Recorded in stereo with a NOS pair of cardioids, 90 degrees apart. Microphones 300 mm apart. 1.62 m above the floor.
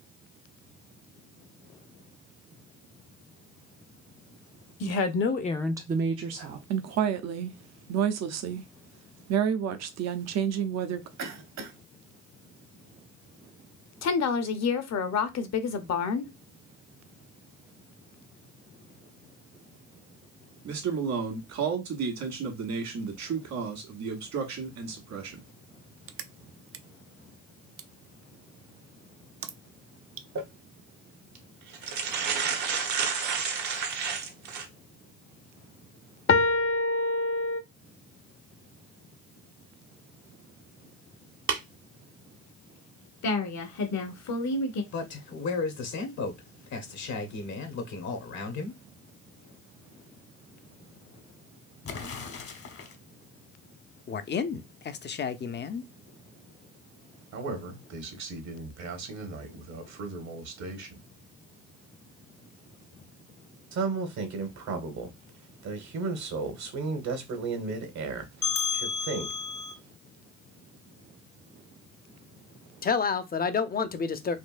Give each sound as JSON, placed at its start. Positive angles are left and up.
{"t": 4.8, "sound": "a woman speaking", "azimuth_deg": 60, "distance_m": 1.0}
{"t": 6.7, "sound": "a woman speaking", "azimuth_deg": -60, "distance_m": 0.7}
{"t": 11.2, "sound": "a cough", "azimuth_deg": -60, "distance_m": 1.3}
{"t": 14.0, "sound": "a woman speaking", "azimuth_deg": 60, "distance_m": 0.9}
{"t": 20.6, "sound": "a man speaking", "azimuth_deg": -65, "distance_m": 1.7}
{"t": 26.1, "sound": "crushing", "azimuth_deg": -50, "distance_m": 0.5}
{"t": 30.4, "sound": "crumpling", "azimuth_deg": -70, "distance_m": 1.2}
{"t": 36.3, "sound": "a piano", "azimuth_deg": 45, "distance_m": 0.6}
{"t": 41.5, "sound": "tapping", "azimuth_deg": -70, "distance_m": 1.9}
{"t": 43.2, "sound": "a woman speaking", "azimuth_deg": 70, "distance_m": 1.8}
{"t": 44.9, "sound": "a man speaking", "azimuth_deg": 70, "distance_m": 1.1}
{"t": 51.9, "sound": "an explosion", "azimuth_deg": 50, "distance_m": 1.1}
{"t": 54.1, "sound": "a man speaking", "azimuth_deg": 35, "distance_m": 0.6}
{"t": 57.3, "sound": "a man speaking", "azimuth_deg": -65, "distance_m": 1.4}
{"t": 63.7, "sound": "a man speaking", "azimuth_deg": -65, "distance_m": 1.3}
{"t": 68.4, "sound": "a bell", "azimuth_deg": 50, "distance_m": 1.0}
{"t": 72.8, "sound": "a man speaking", "azimuth_deg": 30, "distance_m": 0.6}